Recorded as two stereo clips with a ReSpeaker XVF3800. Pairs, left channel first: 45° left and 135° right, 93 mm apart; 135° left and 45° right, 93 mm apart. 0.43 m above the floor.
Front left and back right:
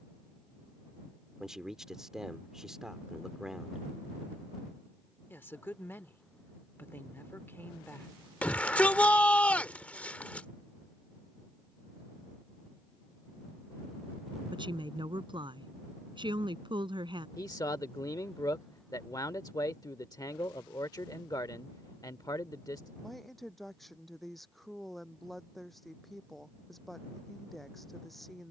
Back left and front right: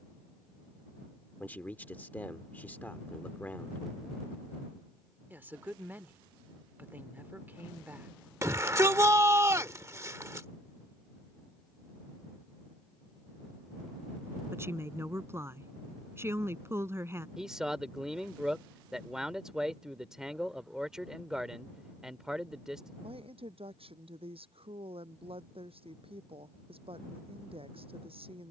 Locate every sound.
1.4 s a man speaking: 155° left
5.3 s a woman speaking: 5° left
8.4 s a shout: 20° right
14.5 s a woman speaking: 105° right
17.4 s a man speaking: 35° left
23.0 s a woman speaking: 40° right